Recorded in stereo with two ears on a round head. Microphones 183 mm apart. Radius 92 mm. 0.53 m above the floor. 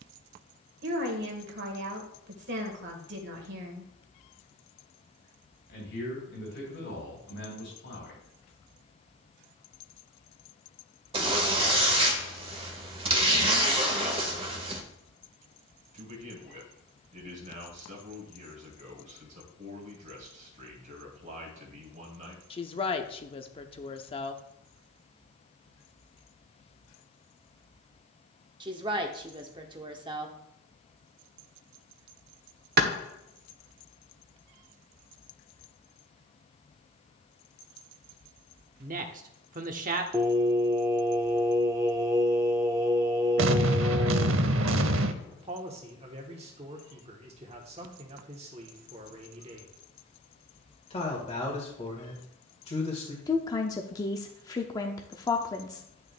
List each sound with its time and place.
0.8 s a woman speaking: 55° right (ahead or behind), 1.9 m
5.7 s a man speaking: 60° left (ahead or behind), 4 m
11.1 s a zipper: 30° right (ahead or behind), 1.4 m
15.9 s a man speaking: 35° right (ahead or behind), 3 m
22.5 s a woman speaking: 25° left (ahead or behind), 0.7 m
28.6 s a woman speaking: 20° right (ahead or behind), 1.0 m
32.8 s a clap: 50° right (ahead or behind), 1.3 m
38.8 s a man speaking: 40° right (ahead or behind), 1.0 m
40.1 s singing: 15° right (ahead or behind), 0.7 m
43.4 s an explosion: 65° right (ahead or behind), 0.6 m
45.3 s a man speaking: 30° right (ahead or behind), 1.4 m
50.9 s a man speaking: 30° left (ahead or behind), 1.9 m
53.3 s a woman speaking: 20° left (ahead or behind), 0.7 m